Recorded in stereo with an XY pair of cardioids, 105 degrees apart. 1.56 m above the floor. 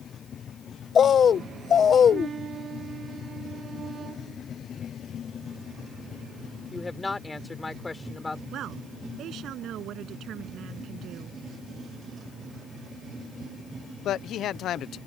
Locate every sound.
0.9 s a bird: 50° left
6.7 s a woman speaking: 20° left
8.5 s a woman speaking: 70° right
14.1 s a man speaking: 65° left